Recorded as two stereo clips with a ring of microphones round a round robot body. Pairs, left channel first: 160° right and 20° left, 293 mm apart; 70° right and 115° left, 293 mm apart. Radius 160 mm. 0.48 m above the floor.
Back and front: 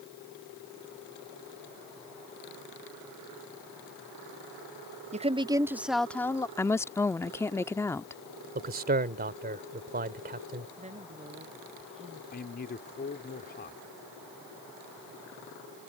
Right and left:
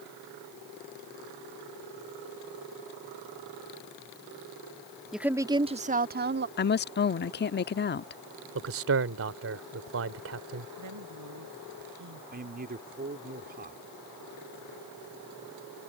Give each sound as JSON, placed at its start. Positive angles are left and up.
{"t": 5.1, "sound": "a woman speaking", "azimuth_deg": 25}
{"t": 6.6, "sound": "a woman speaking", "azimuth_deg": -80}
{"t": 8.6, "sound": "a man speaking", "azimuth_deg": 80}
{"t": 10.8, "sound": "a woman speaking", "azimuth_deg": 90}
{"t": 12.3, "sound": "a man speaking", "azimuth_deg": 160}